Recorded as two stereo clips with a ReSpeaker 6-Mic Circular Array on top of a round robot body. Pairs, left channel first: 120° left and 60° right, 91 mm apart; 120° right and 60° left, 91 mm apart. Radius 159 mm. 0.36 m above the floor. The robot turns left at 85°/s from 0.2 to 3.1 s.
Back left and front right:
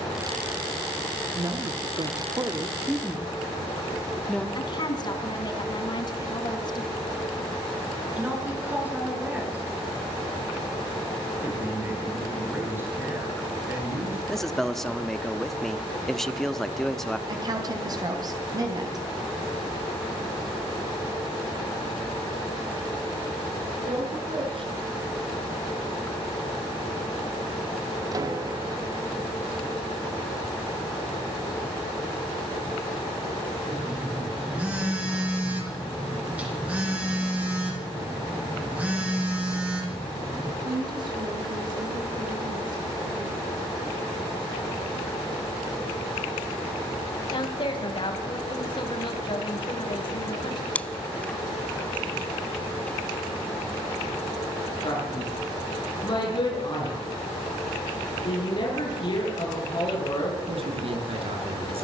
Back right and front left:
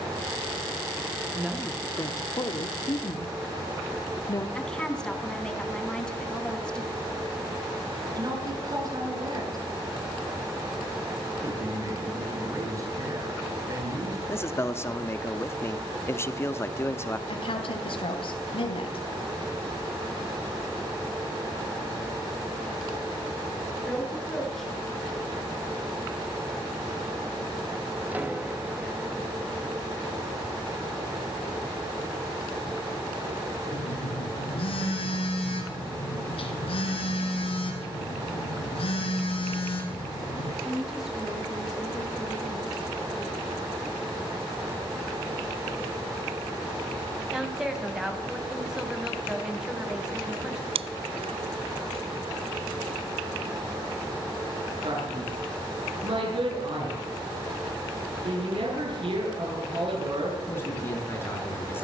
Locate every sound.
1.4 s a woman speaking: 15° right, 1.4 m; by 4.5 s 160° right, 1.4 m
4.5 s a woman speaking: 160° left, 4 m
8.2 s a woman speaking: 15° left, 8.5 m
11.4 s a man speaking: 5° left, 4.5 m
14.3 s a man speaking: 155° right, 1.5 m
17.3 s a woman speaking: 105° right, 3.5 m
23.9 s a woman speaking: 35° right, 7 m
28.1 s a piano: 10° right, 1.4 m
33.7 s a phone buzzing: 135° right, 4.5 m
40.6 s a woman speaking: 25° right, 8.5 m
47.3 s a woman speaking: 140° left, 3 m
50.8 s chewing: 45° left, 0.5 m
54.8 s a man speaking: 85° left, 8 m
60.4 s a man speaking: 55° right, 7 m